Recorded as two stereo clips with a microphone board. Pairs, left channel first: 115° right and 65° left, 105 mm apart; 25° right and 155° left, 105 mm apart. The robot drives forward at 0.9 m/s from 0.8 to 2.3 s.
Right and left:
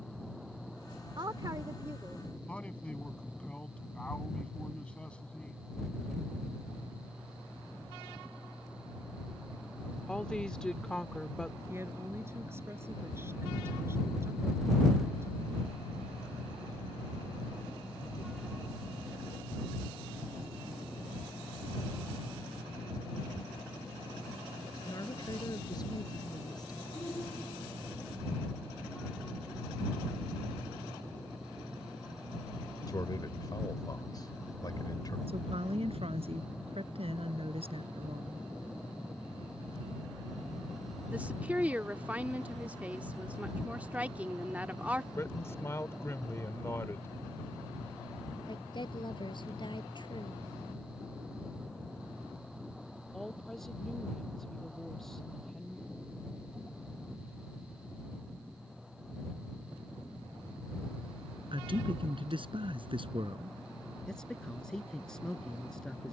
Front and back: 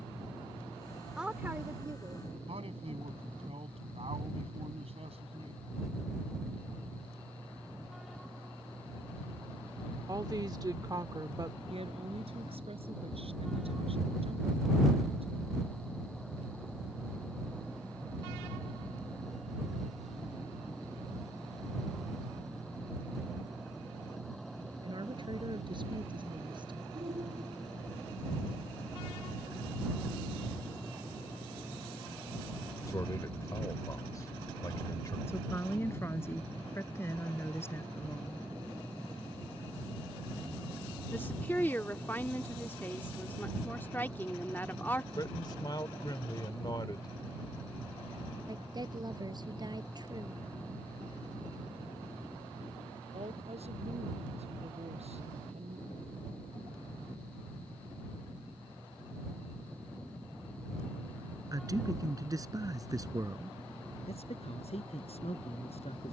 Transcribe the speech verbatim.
I'll carry the bugle. But if they were compelled to bow before necessity. All these did conquer, but yet only to express a wish and intention. An arbitrator of disputes is used. Tornadic foul plots, like an internal. So Polly and Phronsie crept in unnoticed after all. The superior refinement of his face was much more striking than that of Arthur. Britain smiled grimly and nodded. Like dead lovers who died true. All because of me, answered the voice. I do begin to despise this world. It's because he thinks smoking will stop his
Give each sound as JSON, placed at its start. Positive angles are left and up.
{"t": 1.2, "sound": "a woman speaking", "azimuth_deg": 75}
{"t": 2.5, "sound": "a man speaking", "azimuth_deg": 170}
{"t": 10.1, "sound": "a woman speaking", "azimuth_deg": 170}
{"t": 11.7, "sound": "a woman speaking", "azimuth_deg": 135}
{"t": 24.8, "sound": "a woman speaking", "azimuth_deg": -160}
{"t": 26.9, "sound": "a shout", "azimuth_deg": 180}
{"t": 32.9, "sound": "a man speaking", "azimuth_deg": -70}
{"t": 35.3, "sound": "a woman speaking", "azimuth_deg": 45}
{"t": 41.1, "sound": "a woman speaking", "azimuth_deg": 15}
{"t": 45.1, "sound": "a man speaking", "azimuth_deg": -55}
{"t": 48.5, "sound": "a woman speaking", "azimuth_deg": -155}
{"t": 53.1, "sound": "a woman speaking", "azimuth_deg": 160}
{"t": 61.5, "sound": "a man speaking", "azimuth_deg": 100}
{"t": 64.1, "sound": "a man speaking", "azimuth_deg": -30}